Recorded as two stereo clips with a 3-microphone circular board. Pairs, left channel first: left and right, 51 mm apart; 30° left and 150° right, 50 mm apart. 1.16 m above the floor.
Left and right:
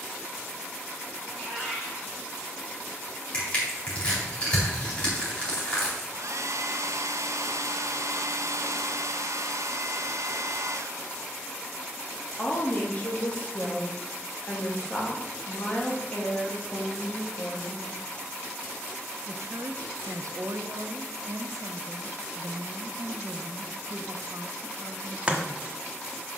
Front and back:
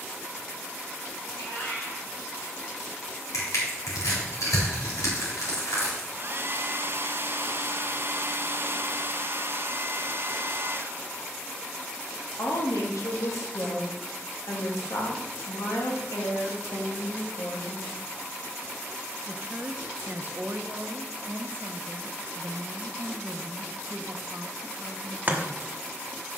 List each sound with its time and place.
1.2 s a cat meowing: 10° left, 4 m
3.3 s crushing: 15° left, 3.5 m
6.1 s a hair dryer: 105° right, 0.5 m
12.4 s a woman speaking: 25° left, 2.0 m
19.3 s a woman speaking: 95° right, 0.8 m
25.3 s chopping: 140° right, 1.1 m